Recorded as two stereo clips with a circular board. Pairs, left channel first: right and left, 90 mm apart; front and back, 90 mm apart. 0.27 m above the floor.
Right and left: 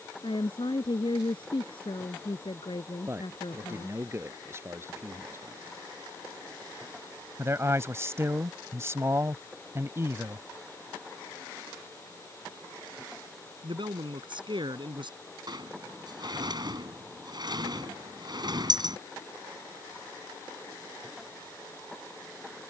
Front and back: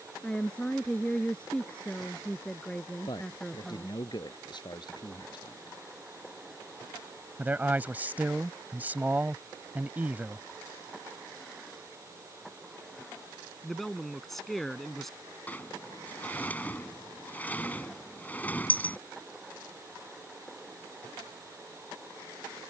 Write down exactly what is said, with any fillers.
I am sorry to hear you speak so, he said gravely, but after a pause. But it did no good as far as the key was concerned. Their eyes were still and small and evil. The bellman looked scared and was...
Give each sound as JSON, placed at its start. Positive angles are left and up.
{"t": 0.2, "sound": "a woman speaking", "azimuth_deg": -80}
{"t": 3.1, "sound": "a man speaking", "azimuth_deg": 30}
{"t": 7.4, "sound": "a man speaking", "azimuth_deg": 120}
{"t": 13.6, "sound": "a man speaking", "azimuth_deg": 85}
{"t": 15.5, "sound": "a sliding door", "azimuth_deg": 70}